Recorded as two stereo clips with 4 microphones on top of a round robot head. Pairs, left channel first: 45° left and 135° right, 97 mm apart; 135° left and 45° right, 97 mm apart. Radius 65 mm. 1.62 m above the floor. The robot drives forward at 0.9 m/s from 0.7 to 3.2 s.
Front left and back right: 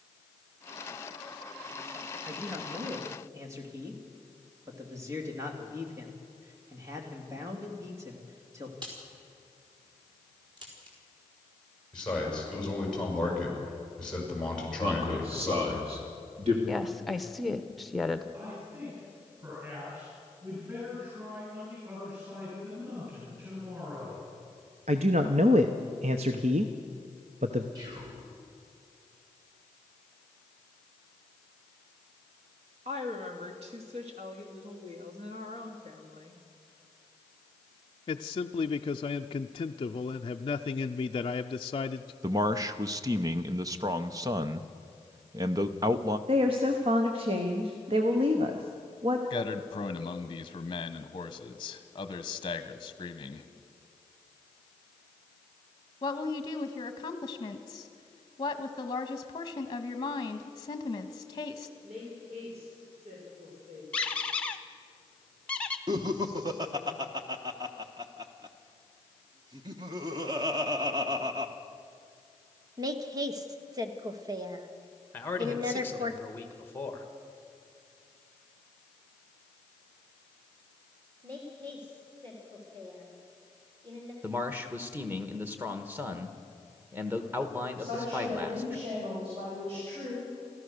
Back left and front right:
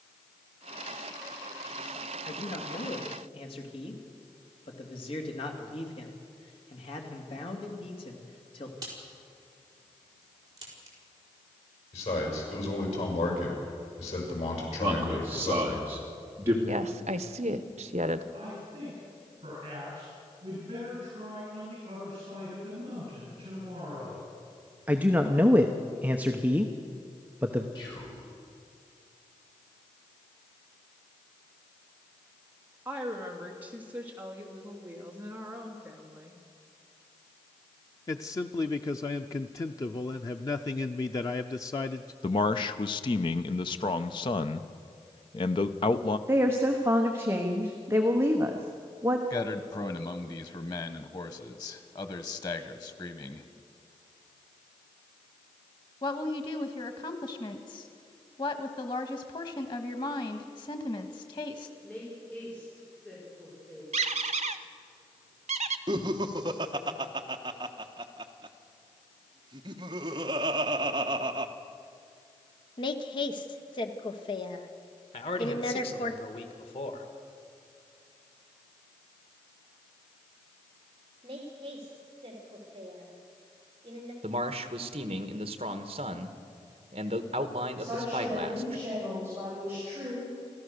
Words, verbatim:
"I do not know it," answered he. But the vizier did not believe him, and had him bound and beaten till Besides, it was only Tom Larkin who set them on to triangulate the size. Did Yes, I see it, she added. I think, perhaps, we'd better try on the other side of the mountain tomorrow. "I do not know it," answered he. But the I remember to switch elegant little wheels in our own family. It's simply because I am contemptible and have nothing in me that I have decided to... The marsh was steaming in the strong sun, and the outline... They are so fond of change, they will leave us. What... Scattered prone among these were men and horses. Others staggered, screaming. What will you do with your accomplishments? What with the largest portion of your mind, sentiments, taste? Make haste, said poor Fate. Make haste, said Courfeyrac. I already In had another six court... of them a week before. Make haste, said Courfeyrac. In an... The marsh was steaming in the strong sun, and the outline of the spyglass... Some shadows, I was true.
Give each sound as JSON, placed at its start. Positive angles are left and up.
{"t": 2.2, "sound": "a man speaking", "azimuth_deg": 155, "distance_m": 1.8}
{"t": 8.8, "sound": "a crack", "azimuth_deg": -95, "distance_m": 4.5}
{"t": 11.9, "sound": "a man speaking", "azimuth_deg": 125, "distance_m": 6.5}
{"t": 14.8, "sound": "a man speaking", "azimuth_deg": -105, "distance_m": 2.5}
{"t": 16.7, "sound": "a woman speaking", "azimuth_deg": -45, "distance_m": 0.8}
{"t": 18.3, "sound": "a man speaking", "azimuth_deg": -75, "distance_m": 9.5}
{"t": 24.9, "sound": "a man speaking", "azimuth_deg": -120, "distance_m": 0.8}
{"t": 27.8, "sound": "whispering", "azimuth_deg": 180, "distance_m": 5.0}
{"t": 32.9, "sound": "a woman speaking", "azimuth_deg": -115, "distance_m": 2.5}
{"t": 38.1, "sound": "a man speaking", "azimuth_deg": 80, "distance_m": 0.5}
{"t": 42.2, "sound": "a man speaking", "azimuth_deg": 175, "distance_m": 0.7}
{"t": 46.3, "sound": "a woman speaking", "azimuth_deg": -110, "distance_m": 1.2}
{"t": 49.3, "sound": "a man speaking", "azimuth_deg": 85, "distance_m": 1.2}
{"t": 56.0, "sound": "a woman speaking", "azimuth_deg": 95, "distance_m": 1.5}
{"t": 61.8, "sound": "a woman speaking", "azimuth_deg": -150, "distance_m": 5.5}
{"t": 63.9, "sound": "a squeak", "azimuth_deg": -35, "distance_m": 0.7}
{"t": 65.9, "sound": "laughter", "azimuth_deg": -85, "distance_m": 1.2}
{"t": 72.8, "sound": "a woman speaking", "azimuth_deg": 175, "distance_m": 1.4}
{"t": 75.1, "sound": "a man speaking", "azimuth_deg": 115, "distance_m": 1.7}
{"t": 81.2, "sound": "a woman speaking", "azimuth_deg": -85, "distance_m": 3.5}
{"t": 84.2, "sound": "a man speaking", "azimuth_deg": -65, "distance_m": 1.2}
{"t": 87.8, "sound": "a woman speaking", "azimuth_deg": -110, "distance_m": 7.5}